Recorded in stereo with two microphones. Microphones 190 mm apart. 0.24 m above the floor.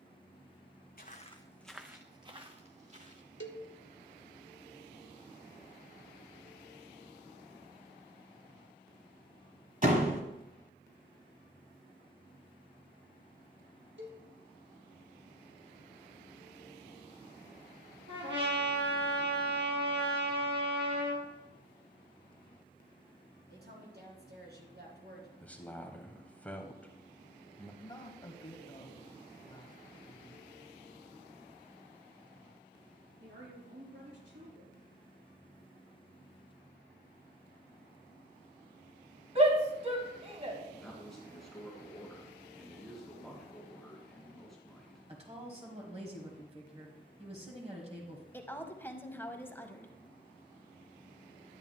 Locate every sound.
1.0 s footsteps: 50° left (ahead or behind), 0.8 m; by 3.2 s 40° right (ahead or behind), 2 m
3.4 s a cowbell: 75° left (ahead or behind), 0.6 m
9.8 s a door slam: 45° right (ahead or behind), 1.4 m
14.0 s a cowbell: 80° right, 2.5 m
18.1 s a trumpet: 80° right, 3.5 m
23.5 s a woman speaking: 60° right (ahead or behind), 3.5 m
25.4 s a man speaking: 10° left (ahead or behind), 0.9 m
27.8 s a woman speaking: 25° left (ahead or behind), 1.4 m
33.2 s a woman speaking: 75° right (ahead or behind), 5 m
39.4 s a shout: 35° right (ahead or behind), 2 m
40.8 s a man speaking: centre (ahead or behind), 3 m
45.1 s a woman speaking: 35° right (ahead or behind), 1.6 m
48.3 s a woman speaking: 10° left (ahead or behind), 1.0 m